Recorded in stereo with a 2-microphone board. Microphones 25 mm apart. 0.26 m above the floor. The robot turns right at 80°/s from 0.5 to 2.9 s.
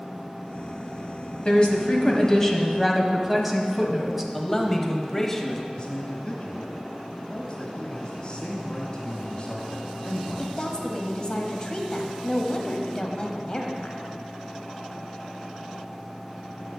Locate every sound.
1.4 s a woman speaking: 75° left, 1.3 m; by 4.2 s 170° right, 1.3 m
4.3 s a man speaking: 15° left (ahead or behind), 0.9 m
5.7 s a man speaking: 35° left (ahead or behind), 1.1 m
10.4 s a woman speaking: 35° left (ahead or behind), 1.1 m